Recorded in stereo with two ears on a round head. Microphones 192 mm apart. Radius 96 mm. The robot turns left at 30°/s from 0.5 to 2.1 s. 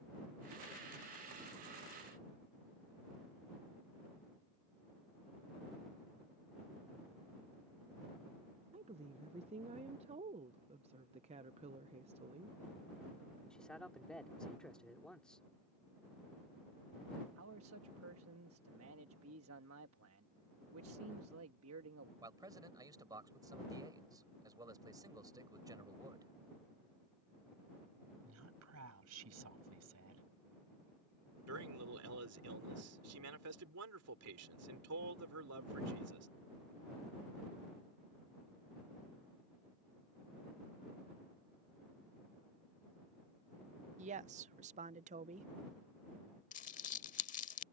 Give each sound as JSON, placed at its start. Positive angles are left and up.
{"t": 8.7, "sound": "a woman speaking", "side_deg": -30}
{"t": 13.5, "sound": "a man speaking", "side_deg": 5}
{"t": 17.4, "sound": "a man speaking", "side_deg": -75}
{"t": 22.2, "sound": "a man speaking", "side_deg": -20}
{"t": 28.2, "sound": "a woman speaking", "side_deg": -90}
{"t": 31.5, "sound": "a man speaking", "side_deg": -85}
{"t": 44.0, "sound": "a woman speaking", "side_deg": -35}
{"t": 46.5, "sound": "crumpling", "side_deg": 35}